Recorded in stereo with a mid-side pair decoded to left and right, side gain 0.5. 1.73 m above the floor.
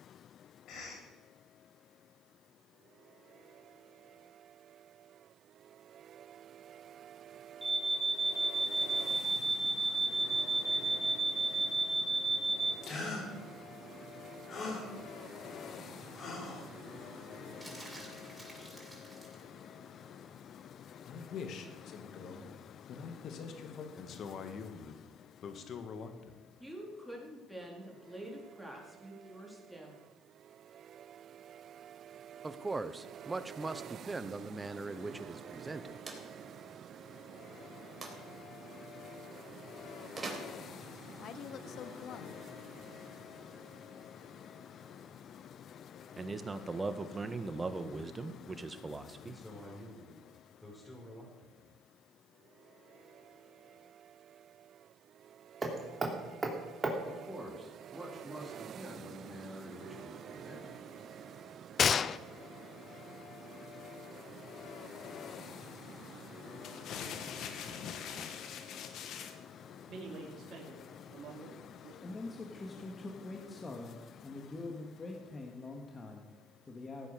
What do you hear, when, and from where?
0.7 s a cough: 65° left, 8 m
7.6 s an alarm: 20° right, 1.6 m
12.8 s a gasp: 55° left, 6 m
17.6 s crumpling: 15° right, 7.5 m
21.1 s a man speaking: 60° left, 2.5 m
24.0 s a man speaking: 50° left, 2 m
26.6 s a woman speaking: straight ahead, 4.5 m
32.4 s a man speaking: 20° right, 1.1 m
36.1 s a drawer: 30° right, 3.5 m
41.2 s a woman speaking: 60° left, 1.1 m
46.2 s a man speaking: 25° right, 1.5 m
49.2 s a man speaking: 15° left, 5 m
55.6 s hammering: 25° right, 3 m
57.0 s a man speaking: straight ahead, 4 m
61.8 s a gunshot: 45° left, 0.6 m
66.6 s crumpling: 65° left, 1.7 m
69.9 s a man speaking: 50° right, 3.5 m
72.0 s a man speaking: 30° left, 2.0 m